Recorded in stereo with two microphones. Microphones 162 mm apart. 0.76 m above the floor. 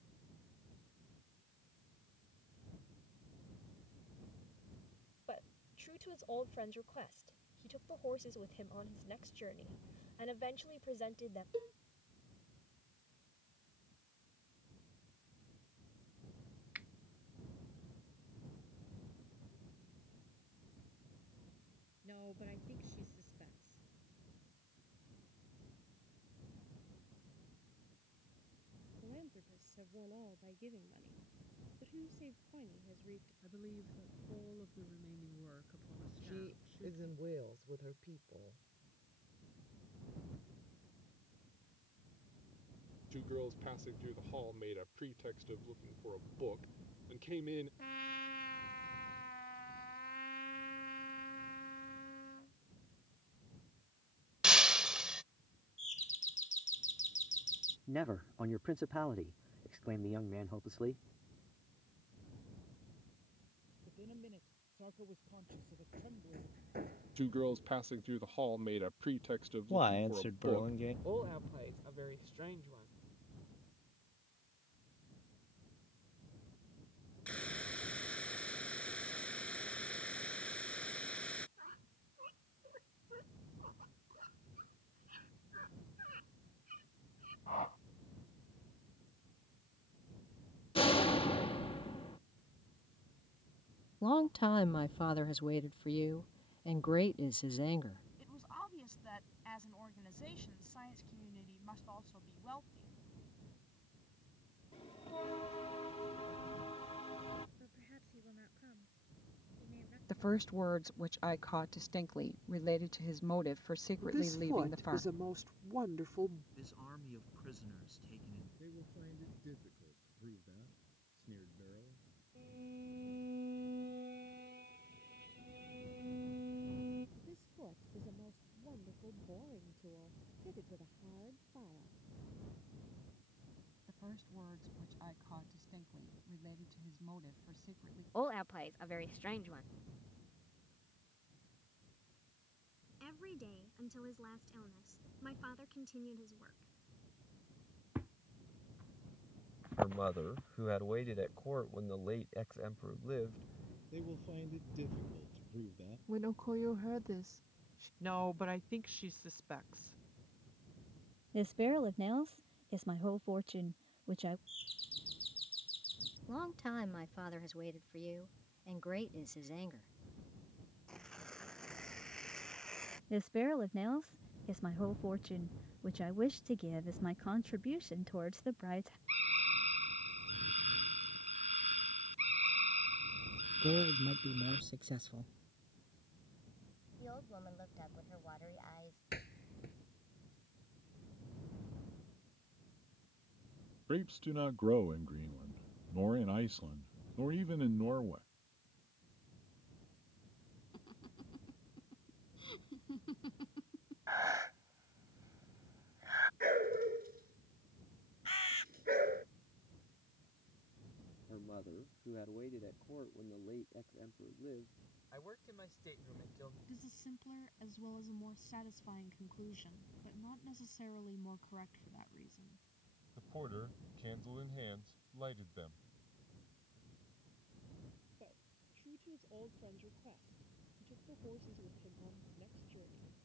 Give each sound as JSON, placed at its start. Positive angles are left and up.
{"t": 5.3, "sound": "a woman speaking", "side_deg": 50}
{"t": 11.5, "sound": "a cowbell", "side_deg": -30}
{"t": 16.8, "sound": "a finger snap", "side_deg": -10}
{"t": 22.0, "sound": "a woman speaking", "side_deg": -50}
{"t": 29.0, "sound": "a woman speaking", "side_deg": -45}
{"t": 33.4, "sound": "a woman speaking", "side_deg": -5}
{"t": 36.2, "sound": "a woman speaking", "side_deg": -75}
{"t": 43.1, "sound": "a man speaking", "side_deg": -50}
{"t": 47.8, "sound": "a trumpet", "side_deg": 65}
{"t": 54.4, "sound": "breaking glass", "side_deg": -5}
{"t": 55.8, "sound": "a doorbell", "side_deg": 45}
{"t": 57.9, "sound": "a man speaking", "side_deg": -5}
{"t": 63.9, "sound": "a man speaking", "side_deg": -55}
{"t": 65.5, "sound": "hammering", "side_deg": -65}
{"t": 67.2, "sound": "a man speaking", "side_deg": -35}
{"t": 69.7, "sound": "a man speaking", "side_deg": 45}
{"t": 71.0, "sound": "a woman speaking", "side_deg": -35}
{"t": 77.3, "sound": "a hiss", "side_deg": 5}
{"t": 81.6, "sound": "a squeak", "side_deg": -60}
{"t": 87.5, "sound": "a whoosh", "side_deg": 50}
{"t": 90.8, "sound": "a door slam", "side_deg": 35}
{"t": 94.0, "sound": "a woman speaking", "side_deg": 30}
{"t": 98.2, "sound": "a woman speaking", "side_deg": 5}
{"t": 104.7, "sound": "a bell", "side_deg": 35}
{"t": 107.6, "sound": "a woman speaking", "side_deg": -75}
{"t": 110.1, "sound": "a woman speaking", "side_deg": 20}
{"t": 114.0, "sound": "a woman speaking", "side_deg": -20}
{"t": 116.5, "sound": "a man speaking", "side_deg": 0}
{"t": 118.6, "sound": "a man speaking", "side_deg": -80}
{"t": 122.3, "sound": "a violin", "side_deg": -80}
{"t": 127.2, "sound": "a woman speaking", "side_deg": -15}
{"t": 133.9, "sound": "a woman speaking", "side_deg": -20}
{"t": 138.1, "sound": "a woman speaking", "side_deg": 10}
{"t": 143.0, "sound": "a woman speaking", "side_deg": 0}
{"t": 147.9, "sound": "a thud", "side_deg": -10}
{"t": 149.8, "sound": "a man speaking", "side_deg": 5}
{"t": 153.9, "sound": "a man speaking", "side_deg": -40}
{"t": 156.1, "sound": "a woman speaking", "side_deg": -20}
{"t": 158.0, "sound": "a woman speaking", "side_deg": -10}
{"t": 161.3, "sound": "a woman speaking", "side_deg": -35}
{"t": 164.5, "sound": "a doorbell", "side_deg": 35}
{"t": 166.3, "sound": "a woman speaking", "side_deg": 0}
{"t": 170.9, "sound": "tearing paper", "side_deg": 5}
{"t": 173.1, "sound": "a woman speaking", "side_deg": -5}
{"t": 179.1, "sound": "a scream", "side_deg": -40}
{"t": 183.6, "sound": "a man speaking", "side_deg": -30}
{"t": 187.0, "sound": "a woman speaking", "side_deg": 20}
{"t": 189.1, "sound": "a door slam", "side_deg": 85}
{"t": 193.9, "sound": "a man speaking", "side_deg": -35}
{"t": 200.7, "sound": "laughter", "side_deg": 30}
{"t": 204.1, "sound": "breathing", "side_deg": -20}
{"t": 206.4, "sound": "a dog barking", "side_deg": -65}
{"t": 208.2, "sound": "a bird", "side_deg": 35}
{"t": 211.3, "sound": "a man speaking", "side_deg": 60}
{"t": 215.1, "sound": "a man speaking", "side_deg": 20}
{"t": 216.7, "sound": "a woman speaking", "side_deg": 50}
{"t": 223.2, "sound": "a man speaking", "side_deg": -30}
{"t": 228.2, "sound": "a woman speaking", "side_deg": -35}